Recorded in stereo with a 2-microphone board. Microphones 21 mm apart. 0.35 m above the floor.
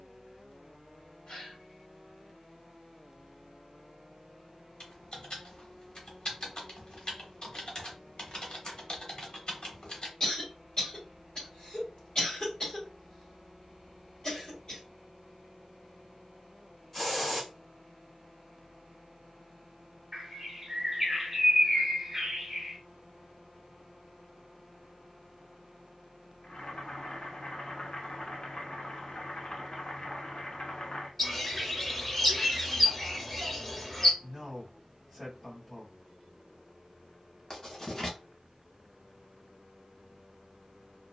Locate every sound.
1.3 s a gasp: 55° left (ahead or behind), 1.5 m
4.8 s typing on a keyboard: 50° left (ahead or behind), 0.8 m
10.2 s a cough: 40° left (ahead or behind), 1.7 m
16.9 s a hiss: 10° left (ahead or behind), 1.0 m
20.1 s a bird: 10° right (ahead or behind), 1.1 m
26.4 s boiling: 65° left (ahead or behind), 0.7 m
31.2 s a bird: 15° left (ahead or behind), 0.7 m
34.2 s a man speaking: 10° left (ahead or behind), 1.5 m
37.5 s writing: 35° left (ahead or behind), 0.8 m